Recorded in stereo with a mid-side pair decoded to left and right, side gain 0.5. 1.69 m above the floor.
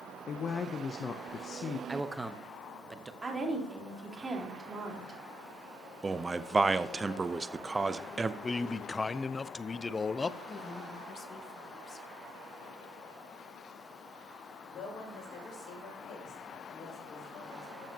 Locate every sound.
0.3 s a man speaking: 45° left, 0.7 m
1.9 s a man speaking: 15° right, 1.2 m
3.2 s a woman speaking: 25° right, 4 m
6.0 s a man speaking: 25° right, 0.7 m
8.4 s a man speaking: 25° left, 0.6 m
10.5 s a woman speaking: 40° left, 1.9 m
14.7 s a woman speaking: 55° left, 6 m